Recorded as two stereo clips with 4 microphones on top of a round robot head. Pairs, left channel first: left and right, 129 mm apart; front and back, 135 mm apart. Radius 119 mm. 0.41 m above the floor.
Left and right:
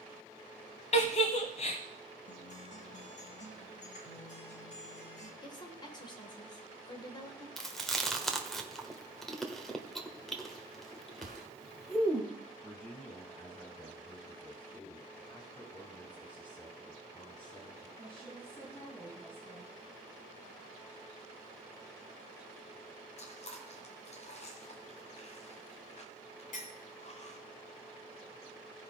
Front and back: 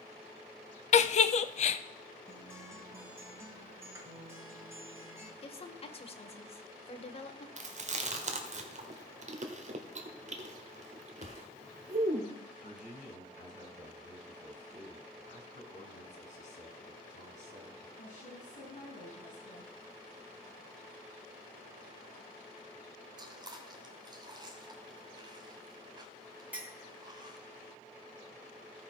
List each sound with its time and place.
0.9 s a giggle: 35° left, 0.6 m
2.3 s a guitar: 110° left, 3 m
5.4 s a woman speaking: 35° left, 1.4 m
7.6 s chewing: 175° left, 1.5 m
11.2 s a gunshot: 55° right, 1.1 m
12.6 s a man speaking: 30° left, 4 m
18.0 s a woman speaking: 25° left, 5 m
23.2 s chewing: 120° left, 2 m
26.5 s a clink: 100° left, 3 m